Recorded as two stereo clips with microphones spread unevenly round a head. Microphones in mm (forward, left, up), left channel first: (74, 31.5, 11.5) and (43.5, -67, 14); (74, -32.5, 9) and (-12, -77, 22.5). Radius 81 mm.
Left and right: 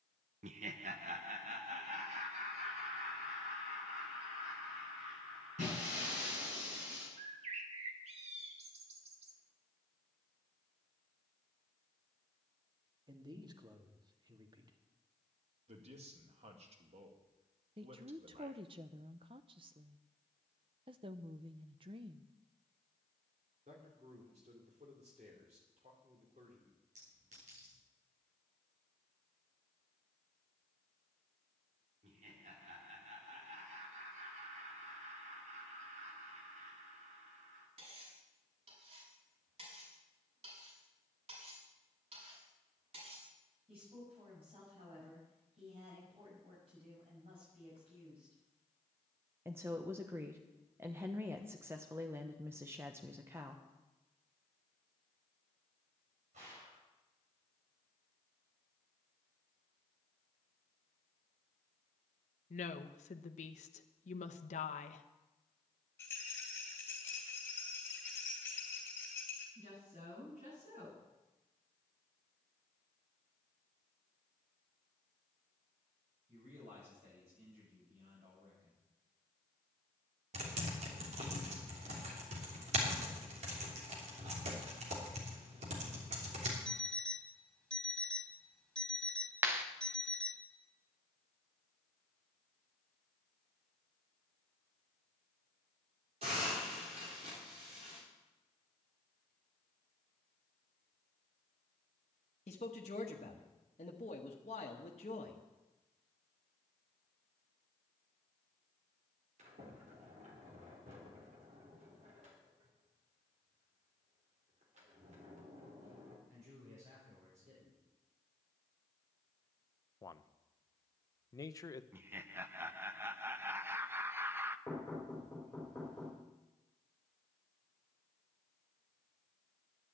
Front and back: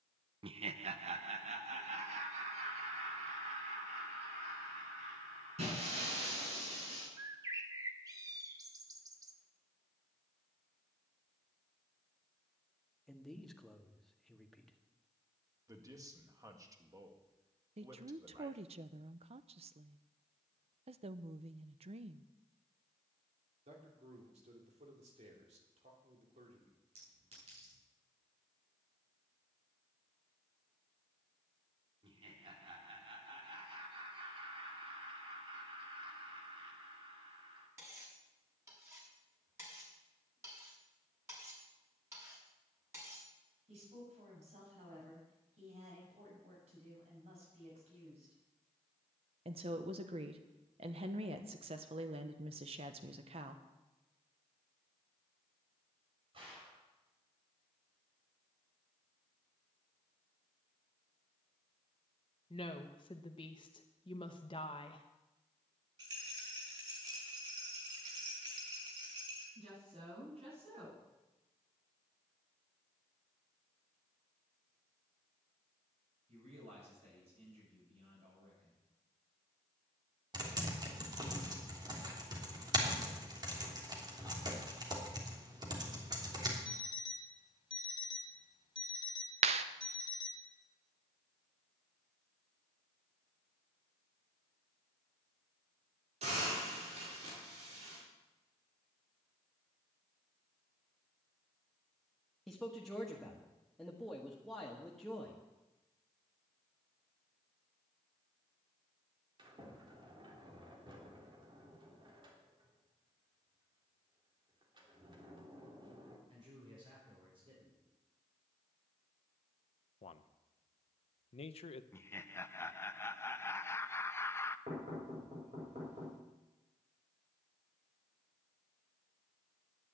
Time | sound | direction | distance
0.4 | laughter | 120° right | 0.6 m
5.6 | breaking glass | 155° right | 6.5 m
7.2 | a bird | 105° right | 1.4 m
13.1 | a man speaking | 60° right | 1.9 m
15.7 | a man speaking | 95° right | 2 m
17.8 | a woman speaking | 150° right | 0.6 m
23.7 | a man speaking | 155° right | 3 m
26.9 | a clink | 140° right | 8.5 m
32.0 | laughter | 125° right | 3 m
37.8 | cutlery clinking | 90° right | 6.5 m
43.7 | a woman speaking | 165° right | 6.5 m
49.5 | a woman speaking | straight behind | 1.0 m
56.3 | a gunshot | 125° right | 6 m
62.5 | a woman speaking | 85° left | 0.9 m
66.0 | a rattle | 150° left | 1.9 m
69.5 | a woman speaking | 145° right | 9 m
76.3 | a man speaking | 150° right | 8.5 m
80.3 | typing on a keyboard | 105° right | 3 m
86.7 | an alarm clock | 10° right | 2.5 m
89.4 | a clap | straight behind | 0.6 m
96.2 | a hiss | 160° right | 4.5 m
102.5 | a man speaking | 115° left | 1.4 m
109.4 | a sliding door | 115° right | 3 m
116.3 | a man speaking | 125° right | 5.5 m
120.0 | a man speaking | 15° left | 0.7 m
121.9 | laughter | 40° right | 1.0 m
124.7 | knocking | 160° left | 4.5 m